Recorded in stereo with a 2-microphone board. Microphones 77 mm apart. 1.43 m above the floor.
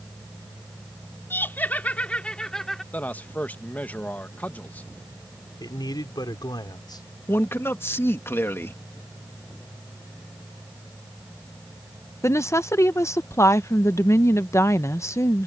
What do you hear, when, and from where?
1.3 s laughter: 30° left (ahead or behind); by 2.8 s centre (ahead or behind)
2.9 s a man speaking: 25° left (ahead or behind)
5.6 s a man speaking: 65° left (ahead or behind)
7.3 s a man speaking: 30° left (ahead or behind)
12.2 s a woman speaking: 35° left (ahead or behind)